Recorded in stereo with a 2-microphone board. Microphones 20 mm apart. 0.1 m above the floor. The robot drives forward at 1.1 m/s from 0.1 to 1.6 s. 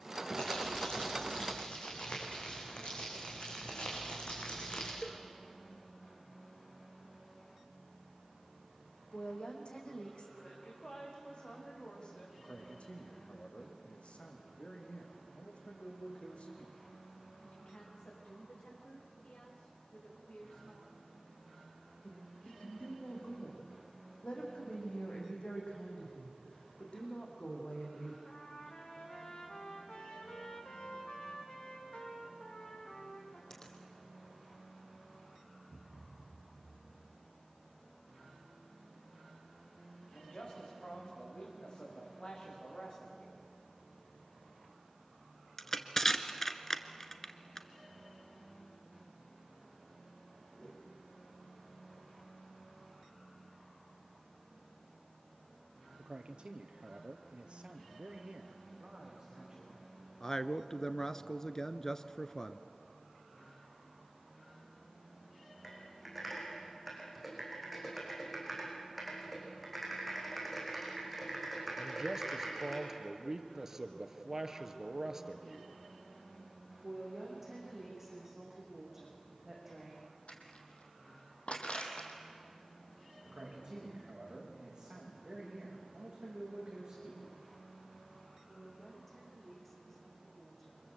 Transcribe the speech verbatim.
William ten Leaks seventy-five was on the doorstep. Try continue, however, and it sounded very near, almost like a low-code singing. You can't subdue the temper? He asked, with a queer smile. He can do no good. Let him come in here and be very kind to him, but do not go away and leave. And just as prone to the weakness of the flesh as the rest of you. The cry continued, however, and it sounded very near. Rhymes, actually. I wrote to them rascals again just for fun. And just as prone to the weakness of the flesh as the rest of you. Boil young ten leeks in salted water. Let drain. The cry continued, however, and it sounded very near, almost like a low-code singing. Boil young ten leeks in salted water.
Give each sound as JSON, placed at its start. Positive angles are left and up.
{"t": 0.4, "sound": "crumpling", "side_deg": 50, "distance_m": 7.5}
{"t": 5.0, "sound": "a cowbell", "side_deg": 40, "distance_m": 1.1}
{"t": 9.1, "sound": "a woman speaking", "side_deg": 55, "distance_m": 6.0}
{"t": 10.4, "sound": "a woman speaking", "side_deg": 50, "distance_m": 7.5}
{"t": 12.4, "sound": "a man speaking", "side_deg": 70, "distance_m": 5.5}
{"t": 17.4, "sound": "a woman speaking", "side_deg": 85, "distance_m": 8.5}
{"t": 22.0, "sound": "a woman speaking", "side_deg": 65, "distance_m": 6.0}
{"t": 28.2, "sound": "a trumpet", "side_deg": 60, "distance_m": 4.5}
{"t": 33.5, "sound": "a finger snap", "side_deg": 25, "distance_m": 3.5}
{"t": 35.7, "sound": "a thud", "side_deg": -40, "distance_m": 3.0}
{"t": 40.1, "sound": "a man speaking", "side_deg": 50, "distance_m": 9.5}
{"t": 45.6, "sound": "crushing", "side_deg": 20, "distance_m": 1.4}
{"t": 50.5, "sound": "a whoosh", "side_deg": 40, "distance_m": 4.5}
{"t": 56.0, "sound": "a man speaking", "side_deg": -60, "distance_m": 1.9}
{"t": 58.8, "sound": "a man speaking", "side_deg": -30, "distance_m": 9.5}
{"t": 60.2, "sound": "a man speaking", "side_deg": 25, "distance_m": 1.1}
{"t": 65.6, "sound": "typing on a keyboard", "side_deg": 5, "distance_m": 7.0}
{"t": 71.8, "sound": "a man speaking", "side_deg": -25, "distance_m": 2.0}
{"t": 76.8, "sound": "a woman speaking", "side_deg": -15, "distance_m": 7.0}
{"t": 80.3, "sound": "crushing", "side_deg": 70, "distance_m": 3.5}
{"t": 83.2, "sound": "a man speaking", "side_deg": -35, "distance_m": 9.0}
{"t": 88.5, "sound": "a woman speaking", "side_deg": 15, "distance_m": 7.5}